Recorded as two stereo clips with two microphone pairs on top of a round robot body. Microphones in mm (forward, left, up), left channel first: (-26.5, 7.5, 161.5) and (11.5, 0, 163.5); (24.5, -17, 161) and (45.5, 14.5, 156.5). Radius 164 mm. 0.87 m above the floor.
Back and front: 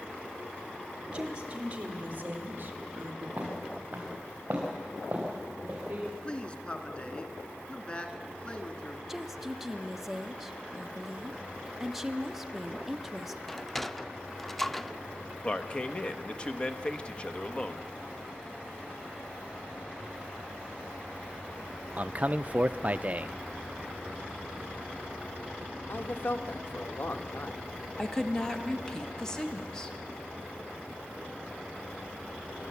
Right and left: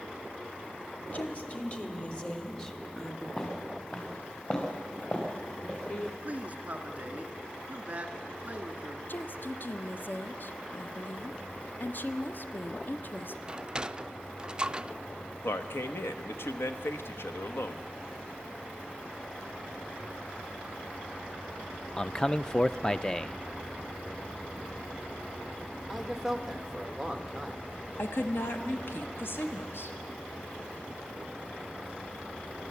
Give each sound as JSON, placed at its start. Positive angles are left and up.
{"t": 1.1, "sound": "a woman speaking", "azimuth_deg": -80, "distance_m": 2.5}
{"t": 3.4, "sound": "footsteps", "azimuth_deg": -65, "distance_m": 4.5}
{"t": 6.2, "sound": "a man speaking", "azimuth_deg": 105, "distance_m": 1.6}
{"t": 9.1, "sound": "a woman speaking", "azimuth_deg": -95, "distance_m": 1.2}
{"t": 13.5, "sound": "a sliding door", "azimuth_deg": 90, "distance_m": 0.5}
{"t": 15.4, "sound": "a man speaking", "azimuth_deg": -130, "distance_m": 1.3}
{"t": 22.0, "sound": "a man speaking", "azimuth_deg": -50, "distance_m": 0.5}
{"t": 25.9, "sound": "a man speaking", "azimuth_deg": 135, "distance_m": 1.3}
{"t": 28.0, "sound": "a woman speaking", "azimuth_deg": -120, "distance_m": 1.7}